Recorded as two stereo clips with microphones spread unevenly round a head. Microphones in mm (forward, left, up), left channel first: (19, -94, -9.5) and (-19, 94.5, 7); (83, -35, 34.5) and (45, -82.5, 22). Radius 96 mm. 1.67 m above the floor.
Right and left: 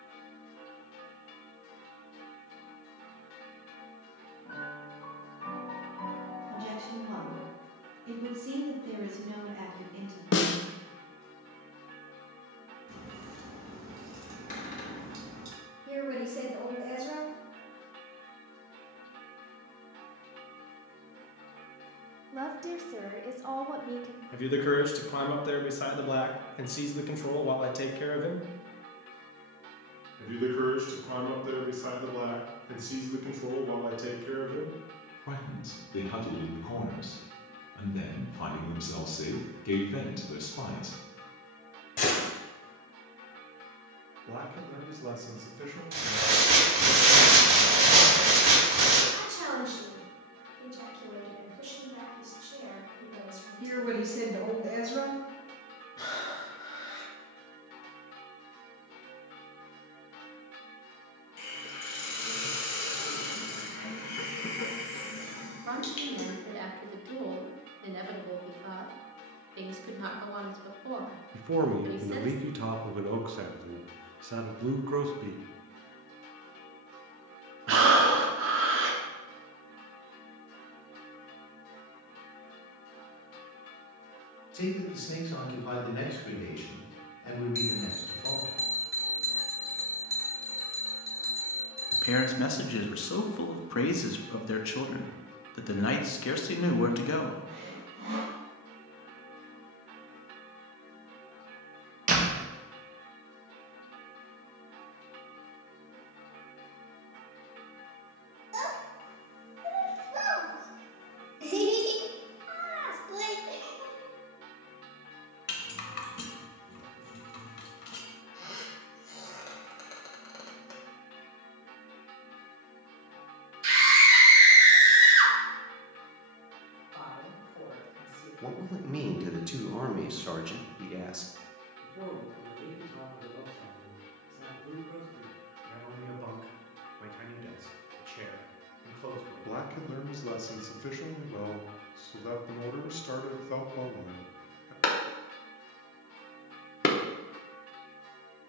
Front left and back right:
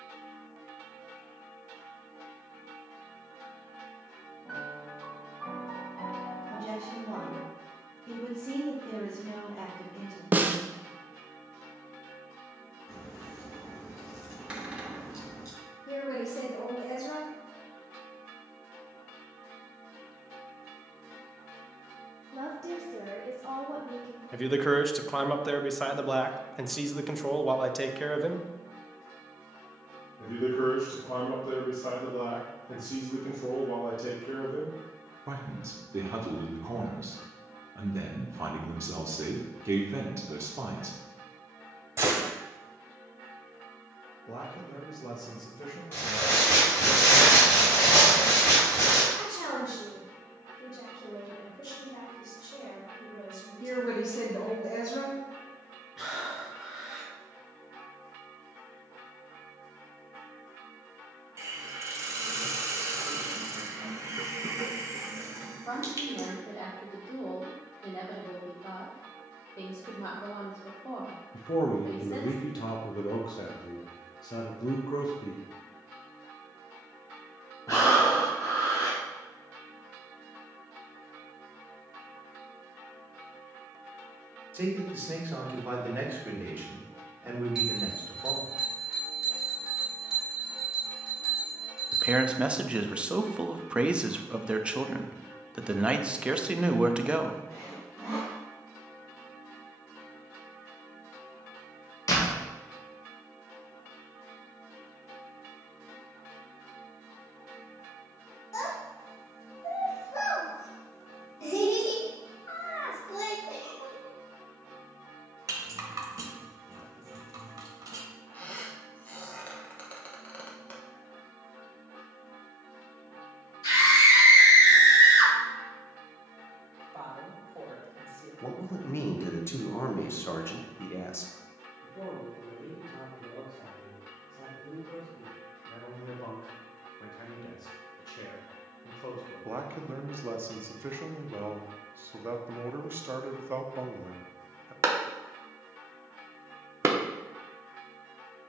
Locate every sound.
4.5 s a piano: 25° right, 1.6 m
6.5 s a woman speaking: 125° left, 3 m
10.3 s a snare drum: 60° right, 0.6 m
12.9 s a crack: 70° left, 3 m
14.5 s a cupboard door: 50° right, 1.2 m
15.9 s a woman speaking: 40° left, 1.4 m
22.3 s a woman speaking: 165° left, 0.7 m
24.3 s a man speaking: 35° right, 0.8 m
30.2 s a man speaking: 75° left, 1.6 m
35.3 s a man speaking: 80° right, 1.0 m
42.0 s a gunshot: 95° right, 1.8 m
44.3 s a man speaking: 65° left, 1.5 m
45.9 s tearing paper: 95° left, 1.9 m
49.1 s a woman speaking: 80° left, 3 m
53.6 s a woman speaking: 60° left, 1.7 m
56.0 s breathing: 25° right, 1.4 m
61.4 s a hiss: 85° right, 1.6 m
65.7 s a woman speaking: 115° left, 1.1 m
71.3 s a man speaking: 70° left, 0.7 m
77.7 s breathing: 125° left, 0.9 m
84.5 s a man speaking: 65° right, 2 m
87.5 s a bell: 130° left, 0.9 m
91.9 s a man speaking: 55° right, 0.8 m
97.5 s sawing: 110° left, 2.5 m
102.1 s a door slam: 60° left, 1.0 m
108.5 s a child speaking: 50° left, 1.3 m
113.5 s a giggle: 90° left, 3 m
115.5 s a rattle: 105° right, 1.1 m
118.3 s a squeak: 5° right, 1.2 m
123.6 s a scream: 90° left, 3 m
126.9 s a woman speaking: 75° right, 2 m
128.4 s a man speaking: 20° left, 0.8 m
131.8 s a man speaking: 110° left, 3 m
135.7 s a man speaking: 55° left, 1.0 m
139.4 s a man speaking: 70° right, 0.8 m
144.8 s a clap: 100° right, 0.8 m